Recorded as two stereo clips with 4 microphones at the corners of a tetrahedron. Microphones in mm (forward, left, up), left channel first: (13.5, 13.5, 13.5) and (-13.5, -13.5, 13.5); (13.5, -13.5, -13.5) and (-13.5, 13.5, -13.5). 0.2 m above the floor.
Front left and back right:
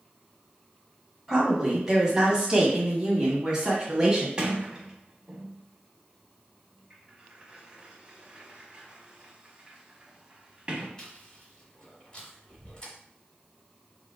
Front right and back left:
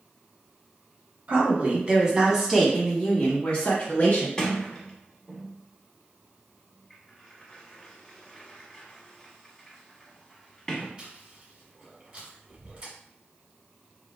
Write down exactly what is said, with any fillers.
Probably there is not a state in the Union where such relation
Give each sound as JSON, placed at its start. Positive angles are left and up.
{"t": 1.3, "sound": "a woman speaking", "azimuth_deg": 150, "distance_m": 1.4}
{"t": 4.4, "sound": "a sliding door", "azimuth_deg": -105, "distance_m": 1.0}
{"t": 11.0, "sound": "chewing", "azimuth_deg": 95, "distance_m": 1.8}